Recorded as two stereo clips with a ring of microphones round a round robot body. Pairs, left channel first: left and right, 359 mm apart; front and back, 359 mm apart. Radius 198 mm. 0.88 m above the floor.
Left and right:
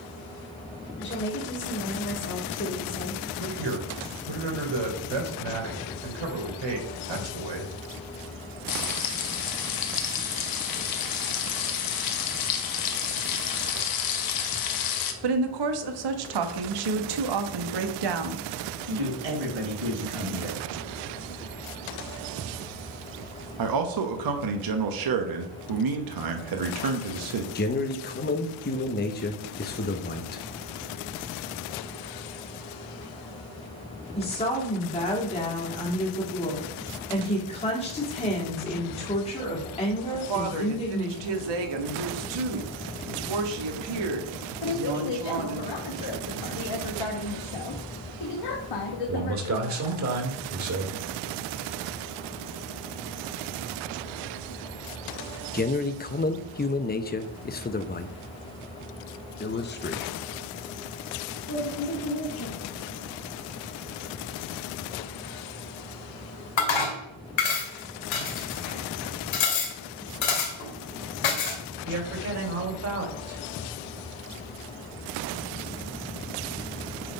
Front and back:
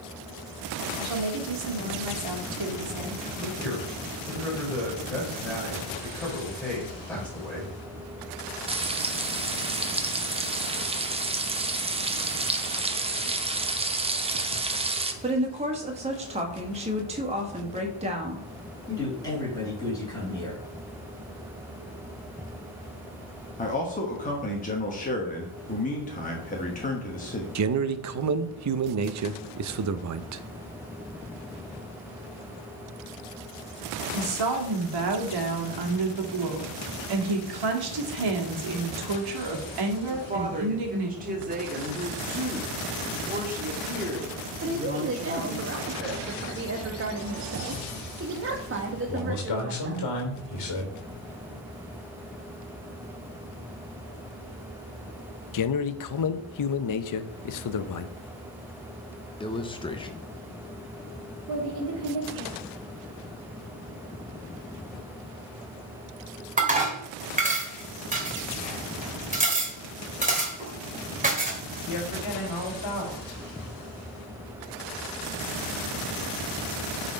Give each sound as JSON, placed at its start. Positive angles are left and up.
{"t": 1.0, "sound": "a woman speaking", "azimuth_deg": 155, "distance_m": 2.0}
{"t": 3.4, "sound": "a man speaking", "azimuth_deg": -85, "distance_m": 3.0}
{"t": 8.7, "sound": "frying", "azimuth_deg": 105, "distance_m": 1.0}
{"t": 15.2, "sound": "a woman speaking", "azimuth_deg": -105, "distance_m": 1.3}
{"t": 18.9, "sound": "a man speaking", "azimuth_deg": -80, "distance_m": 5.0}
{"t": 23.6, "sound": "a man speaking", "azimuth_deg": -70, "distance_m": 1.1}
{"t": 27.6, "sound": "a man speaking", "azimuth_deg": 150, "distance_m": 0.8}
{"t": 34.1, "sound": "a woman speaking", "azimuth_deg": 165, "distance_m": 2.0}
{"t": 40.1, "sound": "a woman speaking", "azimuth_deg": -110, "distance_m": 1.5}
{"t": 44.6, "sound": "a woman speaking", "azimuth_deg": 125, "distance_m": 1.1}
{"t": 49.1, "sound": "a man speaking", "azimuth_deg": -45, "distance_m": 3.0}
{"t": 55.5, "sound": "a man speaking", "azimuth_deg": 25, "distance_m": 0.9}
{"t": 59.4, "sound": "a man speaking", "azimuth_deg": 65, "distance_m": 0.8}
{"t": 61.5, "sound": "a woman speaking", "azimuth_deg": 145, "distance_m": 2.5}
{"t": 66.6, "sound": "dishes clattering", "azimuth_deg": 110, "distance_m": 2.5}
{"t": 71.8, "sound": "a woman speaking", "azimuth_deg": -40, "distance_m": 2.5}